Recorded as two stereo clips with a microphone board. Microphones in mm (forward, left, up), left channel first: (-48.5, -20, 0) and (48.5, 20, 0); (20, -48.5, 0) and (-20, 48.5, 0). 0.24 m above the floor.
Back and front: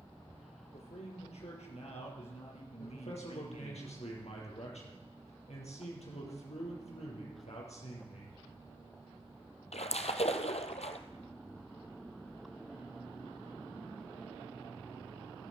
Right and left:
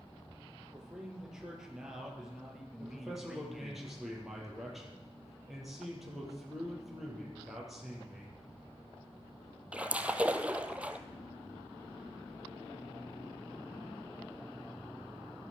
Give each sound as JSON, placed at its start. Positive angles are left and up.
{"t": 0.7, "sound": "a man speaking", "azimuth_deg": -165, "distance_m": 6.0}
{"t": 2.8, "sound": "a man speaking", "azimuth_deg": -160, "distance_m": 6.0}
{"t": 9.7, "sound": "a splash", "azimuth_deg": -170, "distance_m": 1.2}